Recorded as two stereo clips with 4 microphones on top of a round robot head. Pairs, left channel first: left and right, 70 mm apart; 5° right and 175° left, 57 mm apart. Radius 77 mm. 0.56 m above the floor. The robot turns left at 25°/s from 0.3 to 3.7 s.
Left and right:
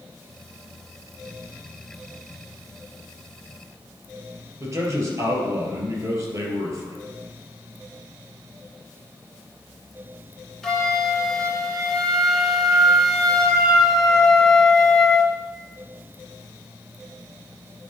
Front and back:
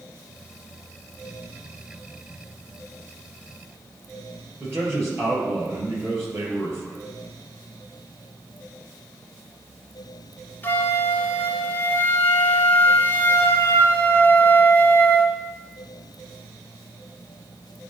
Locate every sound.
4.6 s a man speaking: 130° right, 3.5 m
10.6 s a flute: 10° left, 1.3 m